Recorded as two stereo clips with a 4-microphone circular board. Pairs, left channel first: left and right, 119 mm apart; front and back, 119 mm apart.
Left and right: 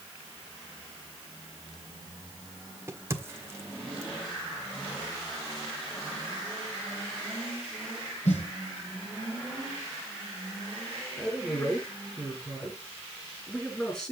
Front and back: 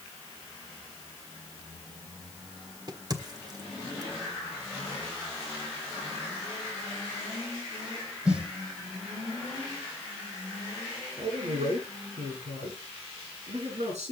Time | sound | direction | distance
2.9 | a crack | 145° right | 1.3 m
8.2 | a snare drum | 100° left | 6 m
11.2 | a man speaking | 170° left | 6.5 m